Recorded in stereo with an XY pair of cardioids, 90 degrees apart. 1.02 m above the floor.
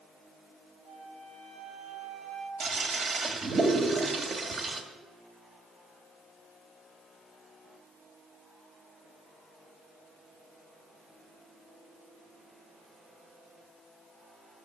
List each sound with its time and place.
0.8 s a flute: 45° right, 1.8 m
2.6 s a toilet flushing: 60° right, 2 m